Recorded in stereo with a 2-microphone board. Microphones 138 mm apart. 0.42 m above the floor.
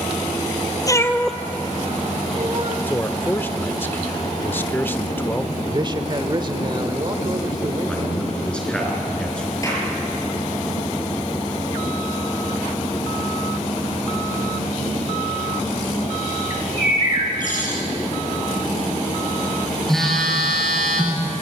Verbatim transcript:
For our first night's camp, it was scarcely twelve. The bishop had risen now and walked over to the window. This cat answered.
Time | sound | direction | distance
0.9 | a cat meowing | 25° left (ahead or behind) | 1.2 m
2.9 | a man speaking | 15° left (ahead or behind) | 0.8 m
5.7 | a man speaking | 35° right (ahead or behind) | 1.3 m
7.9 | a man speaking | 5° left (ahead or behind) | 5.5 m
9.6 | a clap | 20° left (ahead or behind) | 9 m
16.5 | a bird | 75° left (ahead or behind) | 5 m
19.9 | a phone buzzing | centre (ahead or behind) | 5 m